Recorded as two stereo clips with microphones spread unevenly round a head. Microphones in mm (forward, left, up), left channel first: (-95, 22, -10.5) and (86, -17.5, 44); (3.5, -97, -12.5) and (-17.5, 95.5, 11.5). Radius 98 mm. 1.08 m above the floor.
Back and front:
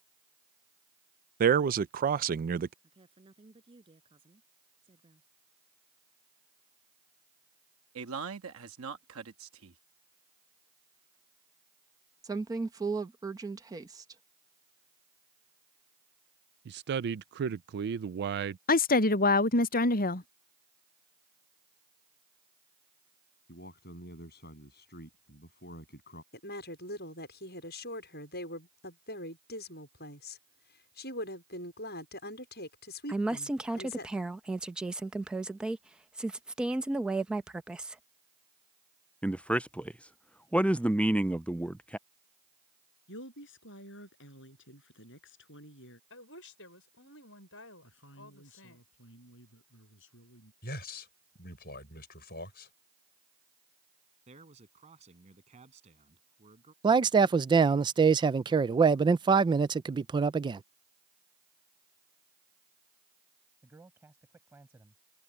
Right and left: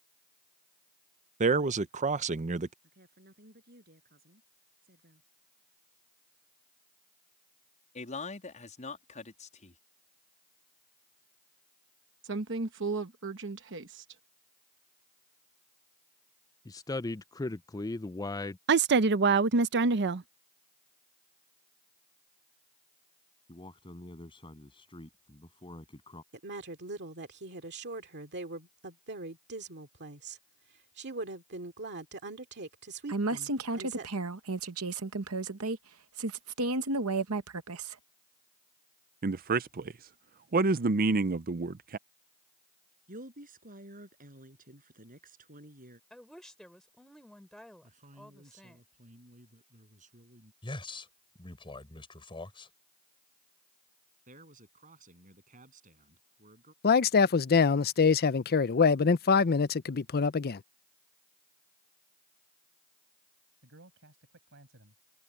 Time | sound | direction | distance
1.4 | a man speaking | 40° left | ?
2.8 | a woman speaking | 50° left | ?
8.0 | a man speaking | 30° right | ?
12.2 | a woman speaking | 65° left | ?
16.6 | a man speaking | 30° right | ?
18.7 | a woman speaking | 135° left | ?
23.5 | a man speaking | 150° right | ?
26.3 | a woman speaking | 130° left | ?
33.1 | a woman speaking | 80° left | ?
39.2 | a man speaking | 115° left | ?
43.1 | a woman speaking | 145° left | ?
46.1 | a woman speaking | 170° right | ?
47.8 | a man speaking | 150° left | ?
50.6 | a man speaking | 150° right | ?
54.3 | a man speaking | 45° left | ?
56.8 | a man speaking | 85° right | ?
63.6 | a man speaking | 65° left | ?